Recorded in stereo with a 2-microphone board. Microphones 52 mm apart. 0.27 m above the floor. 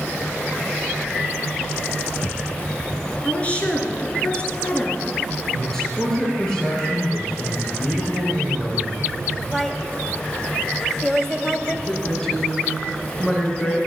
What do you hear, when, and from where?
3.2 s a woman speaking: 25° left (ahead or behind), 3.5 m
5.5 s a man speaking: 10° left (ahead or behind), 6 m
9.5 s a woman speaking: 10° left (ahead or behind), 1.4 m
11.9 s a woman speaking: 10° left (ahead or behind), 3.5 m